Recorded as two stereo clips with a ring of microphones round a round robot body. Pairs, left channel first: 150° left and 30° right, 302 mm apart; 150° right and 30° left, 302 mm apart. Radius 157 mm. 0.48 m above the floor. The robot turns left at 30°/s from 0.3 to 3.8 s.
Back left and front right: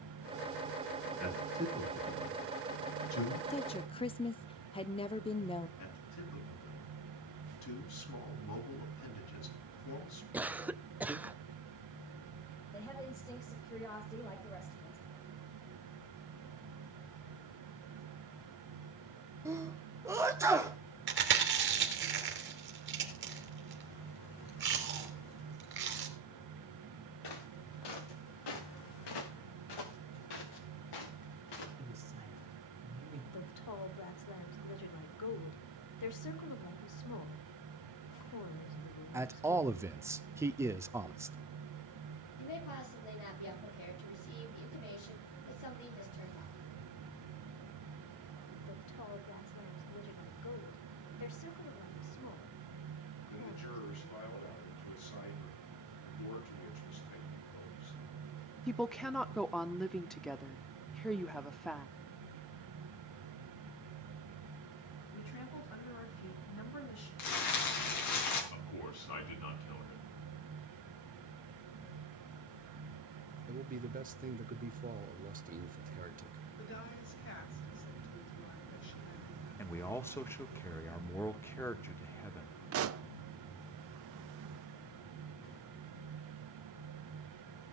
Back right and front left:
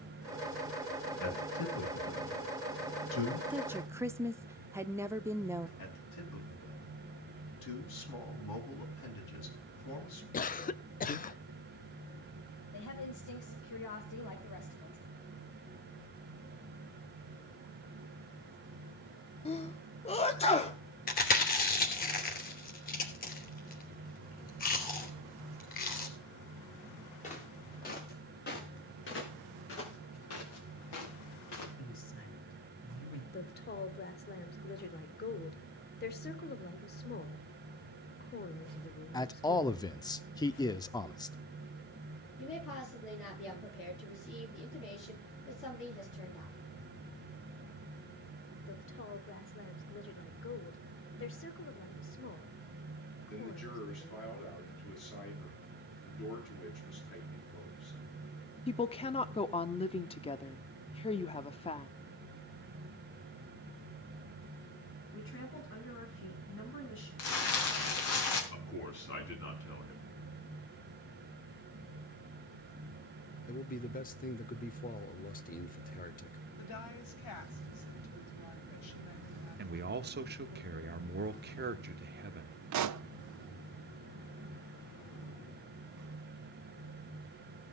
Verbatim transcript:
At the tip of the bow. To such a Christmas had never been known. At the tip of the bow, two small mobile appendages form a They have instincts of curiosity like the rest of us. The tall brass lamps glittered like gold. Their circle of light was small. Corners of the room. At all events, he is honest. You may possibly not be unprepared to receive the intimation that something has turned up. The tall brass lamps glittered like gold. Their circle of light was small. Then the jurors filed out into a side room, the door to which was tightly closed. People cannot go on living together. Here you have a fact. We trampled under our feet, numbering the sheets. Of course, I did not tell him. It will be the best thing that could befall a lusty infant heretic. The die is cast, said to his blood, which and we also shall carry our moral character to heaven.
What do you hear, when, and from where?
1.2 s a man speaking: 120° right, 7 m; by 3.4 s 175° left, 7 m
3.5 s a woman speaking: 110° left, 0.8 m; by 5.7 s 100° left, 0.8 m
5.8 s a man speaking: 175° right, 5.5 m
10.3 s a cough: 110° right, 0.7 m
12.7 s a woman speaking: 130° right, 3 m
19.4 s a sneeze: 100° right, 1.2 m
21.1 s chewing: 85° right, 2.5 m
27.2 s footsteps: 140° left, 4.5 m; by 31.7 s 175° left, 4 m
31.8 s a man speaking: 100° right, 3 m
33.3 s a woman speaking: 155° left, 1.6 m
39.1 s a man speaking: 95° right, 0.7 m
42.4 s a woman speaking: 155° left, 9 m
48.7 s a woman speaking: 165° left, 2 m
53.3 s a man speaking: 155° left, 9.5 m
58.7 s a woman speaking: 125° right, 0.8 m
65.1 s a woman speaking: 160° left, 4.5 m
67.2 s crumpling: 175° right, 4.5 m
68.5 s a man speaking: 155° left, 6 m
73.5 s a man speaking: 90° right, 1.2 m
76.6 s a woman speaking: 160° right, 3.5 m
79.6 s a man speaking: 70° left, 1.1 m
82.7 s a pop: 10° left, 0.7 m